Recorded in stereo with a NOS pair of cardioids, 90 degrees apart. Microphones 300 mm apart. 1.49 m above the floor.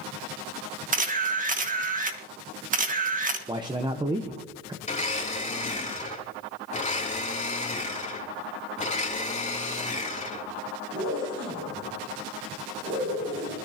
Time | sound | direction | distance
0.9 | a camera shutter | 30° right | 1.8 m
3.5 | a man speaking | 15° right | 1.0 m
4.8 | a blender | 25° left | 3 m
10.9 | a zipper | 45° right | 7.5 m